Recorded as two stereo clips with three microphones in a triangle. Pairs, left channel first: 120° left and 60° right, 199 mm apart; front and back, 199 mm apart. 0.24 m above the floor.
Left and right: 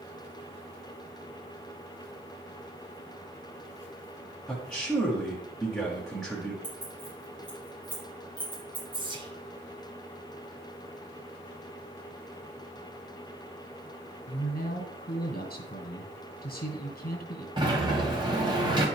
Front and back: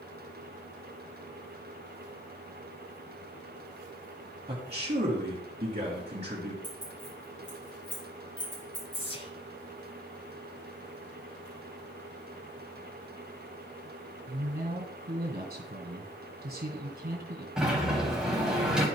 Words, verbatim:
But surely you gotta contribute. You are now cruel enough, Sophronia, to see that you can't be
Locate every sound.
4.5 s a man speaking: 145° right, 1.3 m
6.6 s keys jangling: 5° left, 4 m
8.9 s whispering: 20° right, 1.2 m
14.3 s a man speaking: 150° left, 2 m
17.6 s a sliding door: 95° right, 1.5 m